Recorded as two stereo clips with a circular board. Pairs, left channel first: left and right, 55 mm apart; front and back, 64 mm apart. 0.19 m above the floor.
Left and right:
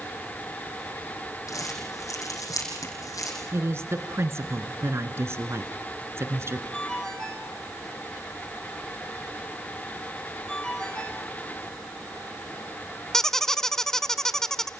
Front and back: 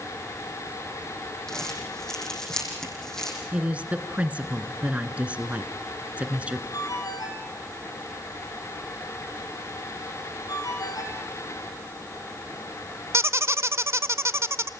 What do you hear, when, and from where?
1.5 s crumpling: 85° left, 6.5 m
3.5 s a woman speaking: 110° right, 2.0 m
6.7 s a ringtone: 10° left, 4 m
13.1 s a squeak: 170° left, 0.7 m